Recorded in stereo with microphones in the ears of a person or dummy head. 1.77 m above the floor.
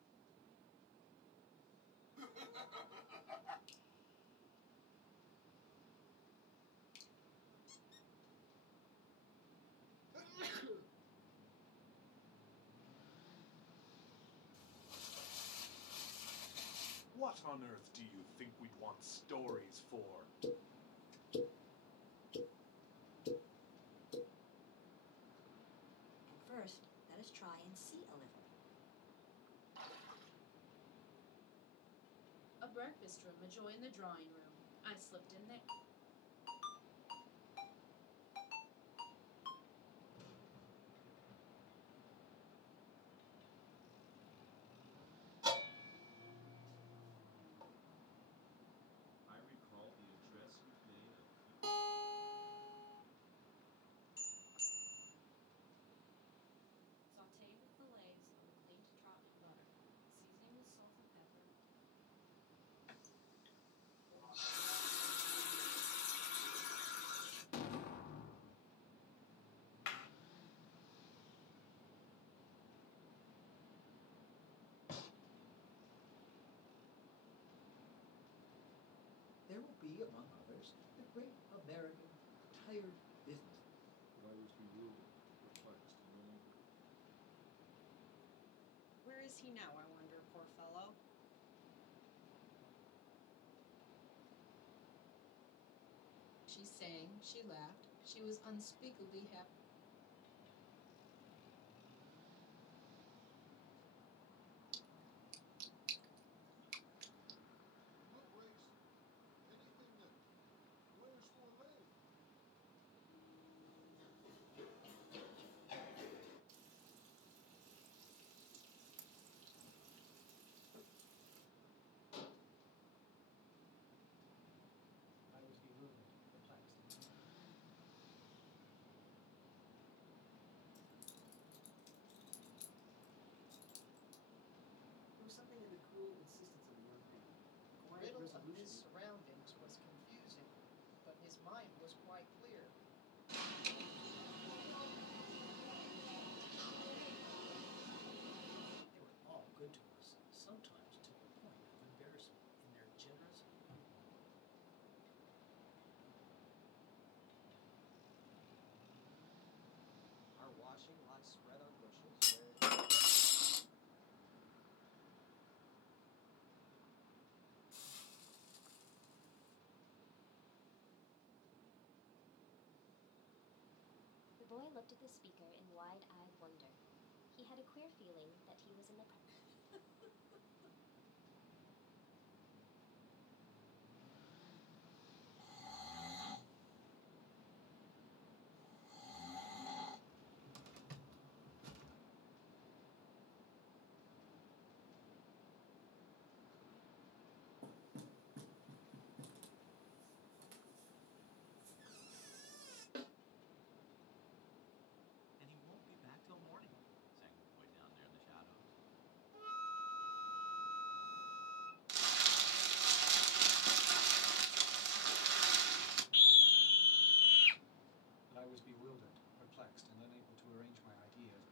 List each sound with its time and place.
2.2 s laughter: 50° right (ahead or behind), 1.3 m; by 3.6 s 10° left (ahead or behind), 1.2 m
3.7 s dripping: 55° left (ahead or behind), 2.5 m
7.7 s a squeak: 60° left (ahead or behind), 2.5 m
10.1 s a sneeze: 60° right (ahead or behind), 0.7 m
14.5 s crumpling: 50° left (ahead or behind), 4.5 m
17.1 s a man speaking: 50° left (ahead or behind), 0.7 m
19.5 s a pop: 65° left (ahead or behind), 3 m
26.3 s a woman speaking: 55° left (ahead or behind), 1.9 m
29.8 s a splash: 50° right (ahead or behind), 0.9 m
32.6 s a woman speaking: 50° left (ahead or behind), 1.6 m
35.7 s a ringtone: 50° left (ahead or behind), 1.7 m
40.1 s a crack: 50° left (ahead or behind), 3.5 m
45.4 s a bell: 20° right (ahead or behind), 0.8 m
49.3 s a man speaking: 75° right (ahead or behind), 1.6 m
51.6 s a guitar: 50° right (ahead or behind), 1.8 m
54.2 s a bell: 15° left (ahead or behind), 0.9 m
57.1 s a woman speaking: 50° right (ahead or behind), 1.0 m
62.9 s a running tap: 40° left (ahead or behind), 2.5 m
67.5 s an explosion: 50° left (ahead or behind), 0.8 m
69.9 s a clap: 70° left (ahead or behind), 1.3 m
74.9 s a gunshot: 45° left (ahead or behind), 3 m
79.5 s a man speaking: 45° left (ahead or behind), 1.3 m
84.2 s a man speaking: 70° right (ahead or behind), 0.5 m
85.5 s a finger snap: 60° left (ahead or behind), 1.3 m
89.0 s a woman speaking: 40° left (ahead or behind), 1.3 m
96.5 s a woman speaking: 50° left (ahead or behind), 2.5 m
104.7 s a splash: 55° right (ahead or behind), 0.9 m
108.1 s a man speaking: 25° right (ahead or behind), 0.7 m
113.1 s running footsteps: 25° left (ahead or behind), 2.5 m; by 116.4 s 55° left (ahead or behind), 3.5 m
116.5 s frying: 75° right (ahead or behind), 1.0 m
122.1 s dishes clattering: 35° left (ahead or behind), 1.2 m
125.3 s a man speaking: 20° right (ahead or behind), 1.3 m
126.9 s scissors: 45° left (ahead or behind), 2 m
130.8 s keys jangling: 45° left (ahead or behind), 1.9 m
135.2 s a man speaking: 60° right (ahead or behind), 1.1 m
137.8 s a woman speaking: 50° left (ahead or behind), 4 m
143.3 s an alarm: 45° right (ahead or behind), 0.9 m
148.9 s a man speaking: 65° left (ahead or behind), 2.5 m
153.7 s a cupboard door: 45° left (ahead or behind), 4 m
160.4 s a man speaking: 20° left (ahead or behind), 0.9 m
162.2 s a clunk: 55° left (ahead or behind), 0.9 m
167.7 s a hiss: 45° left (ahead or behind), 2.5 m
174.4 s a woman speaking: 20° left (ahead or behind), 1.0 m
179.3 s a giggle: 55° left (ahead or behind), 4 m
185.4 s snoring: 5° left (ahead or behind), 0.7 m
190.1 s a cupboard door: 55° right (ahead or behind), 0.6 m
197.6 s knocking: 45° right (ahead or behind), 0.5 m
202.9 s a snare drum: 60° right (ahead or behind), 1.2 m
205.4 s a man speaking: 80° left, 1.1 m
209.3 s a flute: 45° right (ahead or behind), 0.6 m
211.9 s crumpling: 60° right (ahead or behind), 0.7 m
216.1 s a scream: 20° left (ahead or behind), 0.6 m
218.3 s a man speaking: 40° left (ahead or behind), 3 m